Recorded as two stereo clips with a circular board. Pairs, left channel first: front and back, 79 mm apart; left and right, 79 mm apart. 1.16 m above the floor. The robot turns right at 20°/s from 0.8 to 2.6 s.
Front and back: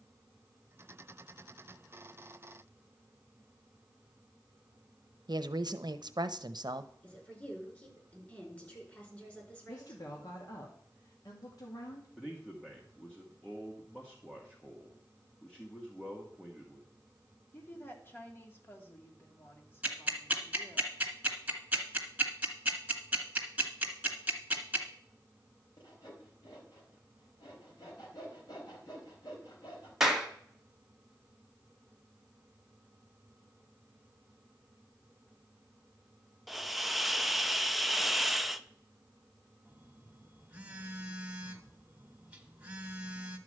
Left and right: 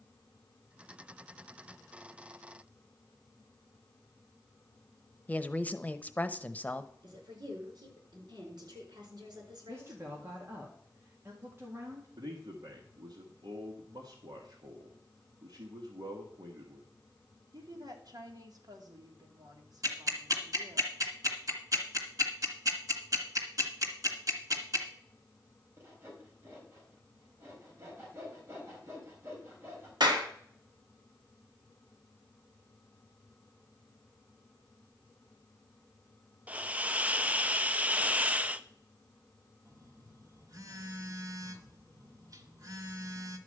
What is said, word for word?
He has recently expressed himself. Is it for you who keep an inn to treat passengers at this rate? Mister Bell got up and looked around. Beneath the bank was an old musquash hole, which he was well acquainted with. Give you that Chinese puzzle you've been wanting so long, Mister Will.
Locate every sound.
5.3 s a woman speaking: 160° left, 0.8 m
7.0 s a woman speaking: 70° right, 5 m
9.7 s a woman speaking: 35° right, 2 m
12.2 s a man speaking: 80° right, 1.6 m
17.5 s a woman speaking: 60° right, 2.5 m
19.8 s ticking: 115° right, 1.8 m
25.8 s sawing: 35° right, 4.5 m
30.0 s a clap: 95° right, 2 m
36.5 s a hiss: 95° right, 0.5 m
39.6 s a phone buzzing: 110° right, 1.6 m